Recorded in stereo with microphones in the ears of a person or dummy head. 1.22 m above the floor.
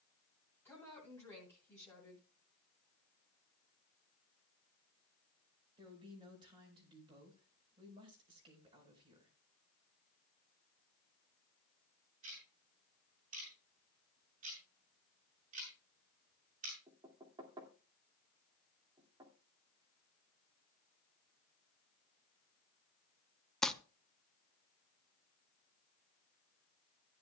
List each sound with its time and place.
0.7 s a woman speaking: 10° left (ahead or behind), 9 m
5.8 s a woman speaking: 25° right (ahead or behind), 4.5 m
12.2 s ticking: 40° right (ahead or behind), 7 m
16.9 s knocking: 20° right (ahead or behind), 2 m
23.6 s crumpling: centre (ahead or behind), 0.6 m